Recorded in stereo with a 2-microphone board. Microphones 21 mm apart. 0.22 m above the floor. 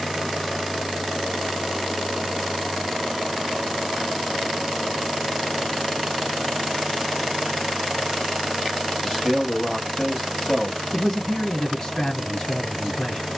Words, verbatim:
Scale the rock face itself. It was a period of extravagance rather than pleasure.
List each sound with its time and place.
9.0 s a man speaking: 10° right (ahead or behind), 1.2 m
10.9 s a man speaking: 20° left (ahead or behind), 1.2 m